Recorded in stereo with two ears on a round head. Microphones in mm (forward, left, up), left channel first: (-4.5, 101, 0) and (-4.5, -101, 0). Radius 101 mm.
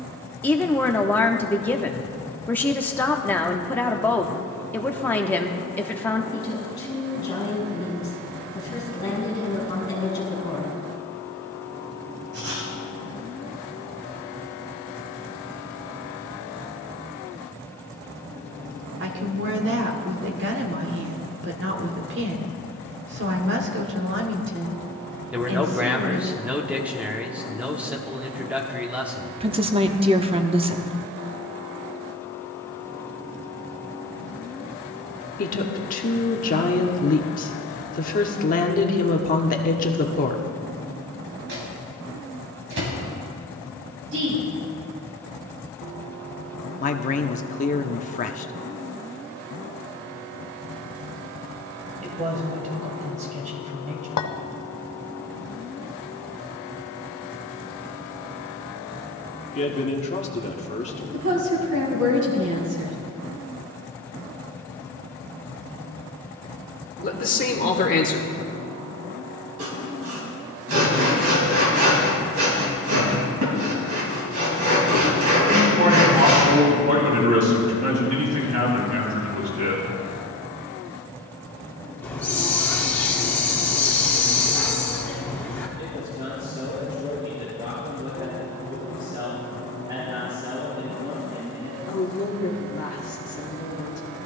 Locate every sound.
0.4 s a woman speaking: 10° left (ahead or behind), 0.8 m
6.3 s a woman speaking: 20° left (ahead or behind), 4.5 m
12.3 s writing: 50° right (ahead or behind), 4.5 m
19.0 s a woman speaking: 55° right (ahead or behind), 1.4 m
25.3 s a man speaking: 5° right (ahead or behind), 1.1 m
29.4 s a woman speaking: 25° right (ahead or behind), 0.7 m
35.4 s a woman speaking: 40° left (ahead or behind), 1.1 m
41.5 s a microwave: 60° right (ahead or behind), 3 m
44.1 s a woman speaking: 60° right (ahead or behind), 5 m
46.8 s a man speaking: 35° left (ahead or behind), 0.7 m
52.0 s a man speaking: 35° right (ahead or behind), 2.5 m
54.2 s a clink: 75° left (ahead or behind), 1.0 m
59.5 s a man speaking: 30° left (ahead or behind), 1.3 m
61.1 s a woman speaking: 70° right (ahead or behind), 3.5 m
67.0 s a man speaking: 40° left (ahead or behind), 1.2 m
69.6 s sawing: 75° right (ahead or behind), 4.5 m
75.5 s a man speaking: 40° right (ahead or behind), 5 m
82.0 s a hiss: 10° left (ahead or behind), 1.5 m
85.8 s a man speaking: 20° right (ahead or behind), 4 m
91.9 s a woman speaking: 35° left (ahead or behind), 1.4 m